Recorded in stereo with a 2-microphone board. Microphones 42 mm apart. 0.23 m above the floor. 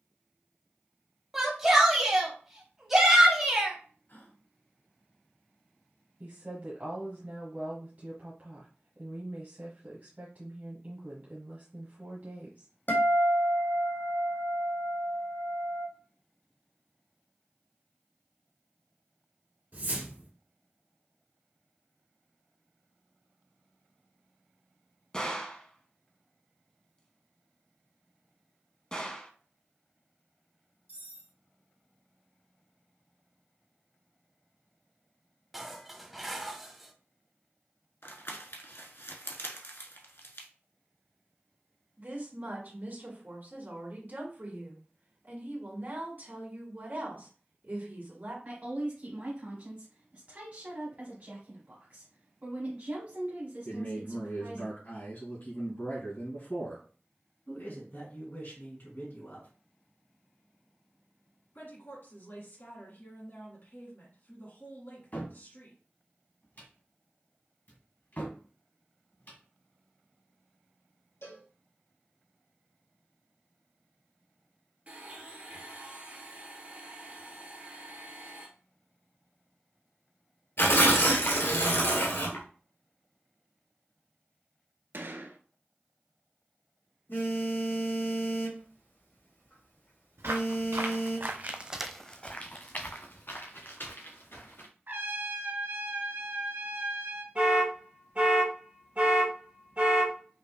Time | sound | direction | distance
1.3 | a shout | 10° right (ahead or behind) | 1.0 m
4.1 | a gasp | 65° left (ahead or behind) | 3 m
6.2 | a woman speaking | 40° right (ahead or behind) | 1.3 m
12.9 | a guitar | 55° left (ahead or behind) | 1.8 m
19.7 | a whoosh | 50° right (ahead or behind) | 2.0 m
25.1 | a gunshot | 20° left (ahead or behind) | 0.7 m
30.9 | cutlery clinking | 45° right (ahead or behind) | 2 m
35.5 | dishes clattering | 5° right (ahead or behind) | 0.6 m
38.0 | crumpling | 70° left (ahead or behind) | 0.8 m
42.0 | a woman speaking | 45° right (ahead or behind) | 2.0 m
48.5 | a woman speaking | 35° right (ahead or behind) | 1.4 m
53.6 | a man speaking | 50° left (ahead or behind) | 2 m
57.5 | a man speaking | 55° left (ahead or behind) | 2.5 m
61.5 | a woman speaking | 60° left (ahead or behind) | 2 m
65.1 | a cupboard door | 45° left (ahead or behind) | 1.7 m
71.2 | a cowbell | 75° left (ahead or behind) | 2.5 m
74.9 | a blender | 35° right (ahead or behind) | 1.6 m
80.6 | tearing paper | 80° left | 1.2 m
84.9 | a gunshot | 60° right (ahead or behind) | 0.6 m
87.1 | a phone buzzing | 60° left (ahead or behind) | 1.7 m
90.2 | footsteps | 80° right | 1.6 m
94.9 | a trumpet | 55° right (ahead or behind) | 0.7 m
97.3 | an alarm | 30° right (ahead or behind) | 1.9 m